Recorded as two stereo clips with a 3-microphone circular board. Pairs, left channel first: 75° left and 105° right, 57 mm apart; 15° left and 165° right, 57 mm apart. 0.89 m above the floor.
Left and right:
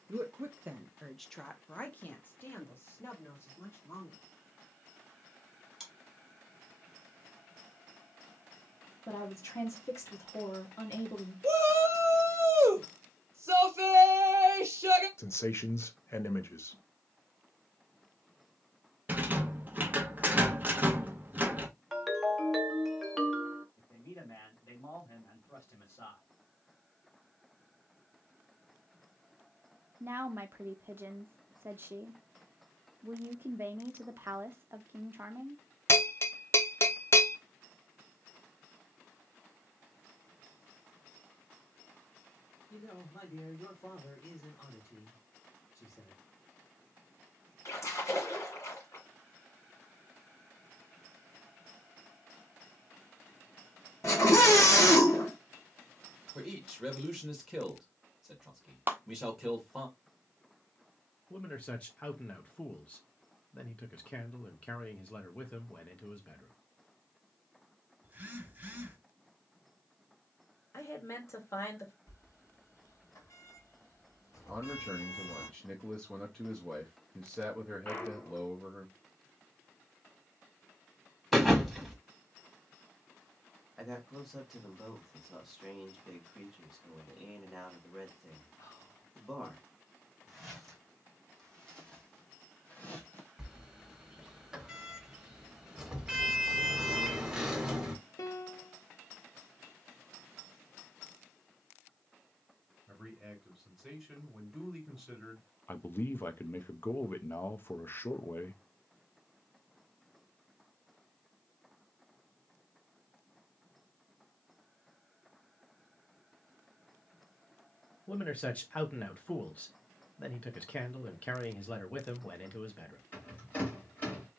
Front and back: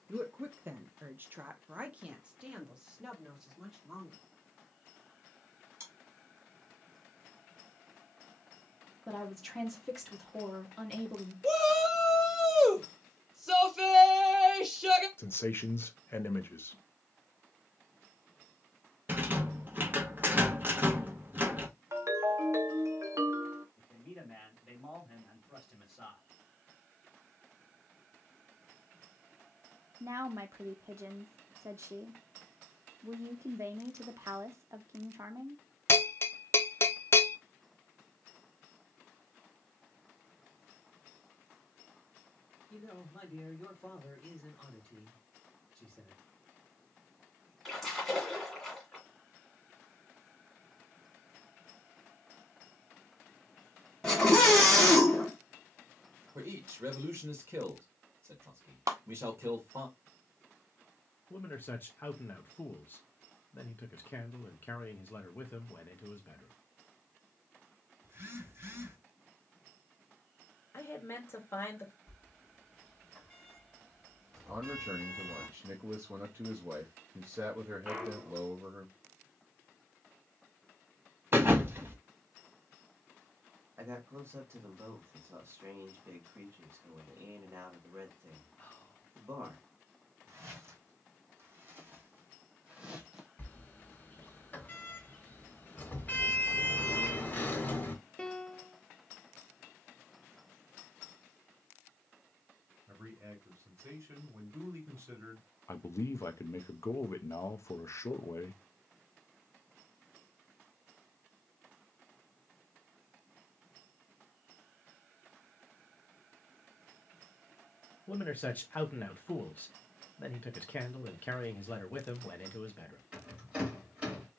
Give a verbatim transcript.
Do it quick then, urged Trot, for I can't stand those snub noses much longer. But I was transfixed with horror, unable to... Woo! Sophie! Sugar! Sensations and images. You can meet a man, they maul him and thrust him aside. Now, my pretty pigeons, said she, will you convey me to the palace of King Charming? You know, my dear, your father is an oddity, she said. For each revolutionist killed, said Trotsky, we shall kill five. Women are such out-and-out fools. Then he took his candle and, carrying his letter with him, went into his bedroom. I had meant to find the... On returning to lunch, Nicholas went up to his wife, who sat with her head bent low over her. I got close up to the loaf and saw strange big creatures going in and out of the red thing. The bar. Every act of sensation, when duly considered. I believe I could make a go of it now for a short way. Women are such out-and-out fools. Then he took his candle and, carrying his letter with him, went into his bedroom.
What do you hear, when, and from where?
0.1 s a woman speaking: 110° right, 0.6 m; by 4.2 s 115° left, 2 m
5.8 s chewing: 160° left, 2 m
9.1 s a woman speaking: 105° left, 1.6 m
11.4 s a shout: 85° right, 1.1 m
15.2 s a man speaking: 50° left, 0.6 m
19.1 s a rattle: 140° right, 0.7 m
21.9 s a ringtone: 170° left, 0.9 m
23.8 s a man speaking: 110° left, 2.5 m
30.0 s a woman speaking: 145° right, 0.8 m
35.9 s a bell: 45° left, 0.5 m
42.7 s a man speaking: 90° left, 1.8 m
47.6 s a splash: 100° left, 2.0 m
54.0 s a scream: 95° left, 2.5 m
56.4 s a man speaking: 165° left, 1.6 m
58.9 s a clap: 155° right, 0.8 m
61.3 s a man speaking: 30° left, 0.7 m
68.0 s a phone buzzing: 150° right, 0.9 m
70.7 s a woman speaking: 55° left, 1.5 m
72.1 s a sliding door: 95° left, 2 m
74.5 s a man speaking: 155° left, 0.9 m
77.8 s a clunk: 120° left, 1.0 m
81.3 s a thud: 165° left, 1.0 m
83.8 s a man speaking: 165° left, 1.8 m
88.6 s whispering: 75° left, 1.6 m
90.3 s footsteps: 165° left, 2.5 m; by 93.3 s 120° left, 1.4 m
93.4 s a sliding door: 30° right, 0.9 m
98.2 s a piano: 90° left, 0.5 m
102.9 s a man speaking: 165° left, 2 m
105.7 s a man speaking: 30° left, 0.5 m
118.1 s a man speaking: 40° left, 0.8 m
123.1 s a rattle: 130° left, 2 m